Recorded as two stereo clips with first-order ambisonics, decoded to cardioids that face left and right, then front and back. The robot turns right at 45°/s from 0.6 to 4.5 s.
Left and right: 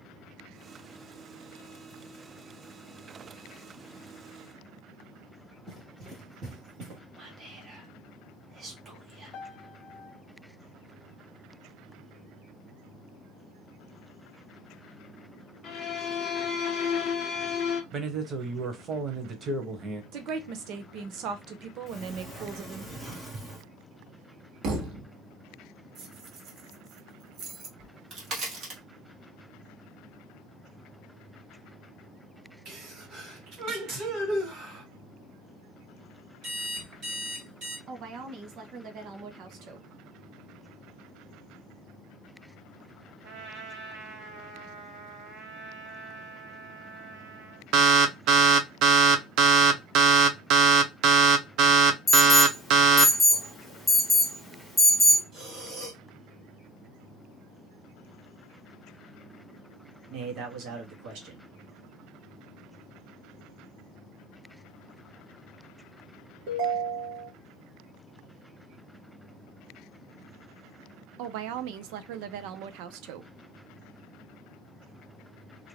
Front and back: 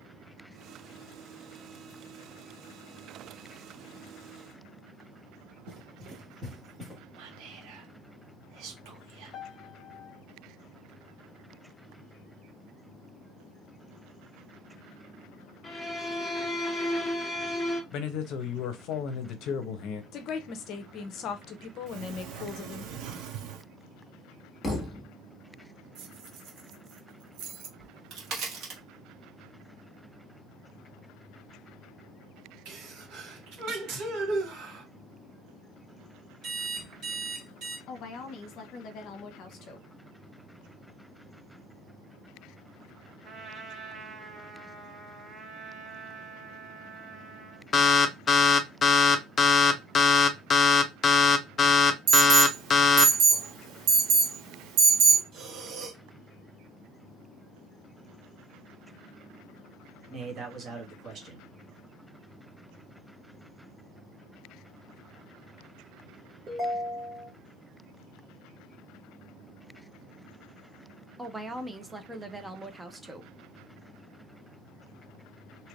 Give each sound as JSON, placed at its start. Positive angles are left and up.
{"t": 5.7, "sound": "running footsteps", "azimuth_deg": 175, "distance_m": 2.0}
{"t": 7.2, "sound": "whispering", "azimuth_deg": -160, "distance_m": 1.3}
{"t": 9.3, "sound": "a piano", "azimuth_deg": 55, "distance_m": 0.9}
{"t": 15.6, "sound": "a violin", "azimuth_deg": 65, "distance_m": 0.6}
{"t": 17.9, "sound": "a man speaking", "azimuth_deg": -25, "distance_m": 0.7}
{"t": 20.1, "sound": "a woman speaking", "azimuth_deg": -50, "distance_m": 0.7}
{"t": 21.9, "sound": "a sliding door", "azimuth_deg": -175, "distance_m": 0.8}
{"t": 24.6, "sound": "a thud", "azimuth_deg": -70, "distance_m": 0.9}
{"t": 25.9, "sound": "keys jangling", "azimuth_deg": -140, "distance_m": 0.7}
{"t": 27.8, "sound": "a crack", "azimuth_deg": -140, "distance_m": 1.6}
{"t": 32.6, "sound": "a sneeze", "azimuth_deg": -140, "distance_m": 2.0}
{"t": 36.4, "sound": "an alarm clock", "azimuth_deg": -125, "distance_m": 2.0}
{"t": 37.9, "sound": "a woman speaking", "azimuth_deg": -45, "distance_m": 0.9}
{"t": 43.2, "sound": "a trumpet", "azimuth_deg": -110, "distance_m": 1.5}
{"t": 47.7, "sound": "an alarm", "azimuth_deg": -65, "distance_m": 0.6}
{"t": 52.1, "sound": "an alarm", "azimuth_deg": 180, "distance_m": 1.2}
{"t": 55.3, "sound": "breathing", "azimuth_deg": -145, "distance_m": 1.2}
{"t": 60.1, "sound": "a man speaking", "azimuth_deg": -120, "distance_m": 1.1}
{"t": 66.5, "sound": "a ringtone", "azimuth_deg": -100, "distance_m": 1.3}
{"t": 71.2, "sound": "a woman speaking", "azimuth_deg": -95, "distance_m": 0.6}